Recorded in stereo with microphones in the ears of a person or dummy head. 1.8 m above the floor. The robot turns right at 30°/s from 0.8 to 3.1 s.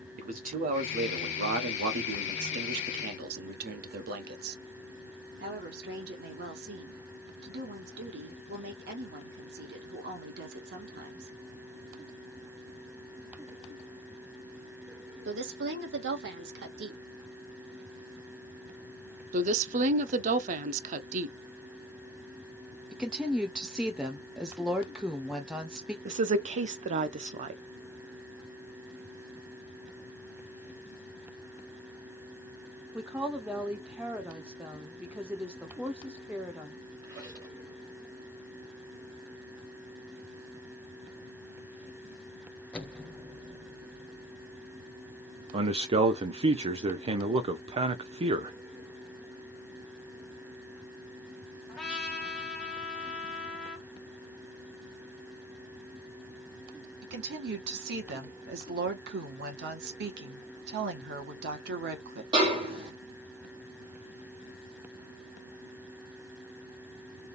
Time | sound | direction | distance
0.2 | a man speaking | 130° right | 1.3 m
5.4 | a woman speaking | 60° right (ahead or behind) | 1.6 m
15.2 | a woman speaking | 70° right (ahead or behind) | 1.8 m
19.3 | a woman speaking | 45° right (ahead or behind) | 0.8 m
22.9 | a woman speaking | 10° right (ahead or behind) | 0.8 m
26.1 | a woman speaking | 45° right (ahead or behind) | 0.6 m
32.9 | a woman speaking | 10° right (ahead or behind) | 0.7 m
37.0 | a squeak | 20° right (ahead or behind) | 3 m
42.7 | an explosion | 5° left (ahead or behind) | 0.9 m
45.5 | a man speaking | 35° right (ahead or behind) | 0.6 m
51.7 | a trumpet | 5° left (ahead or behind) | 1.1 m
57.0 | a woman speaking | 60° right (ahead or behind) | 1.3 m
62.3 | a snare drum | 30° right (ahead or behind) | 1.6 m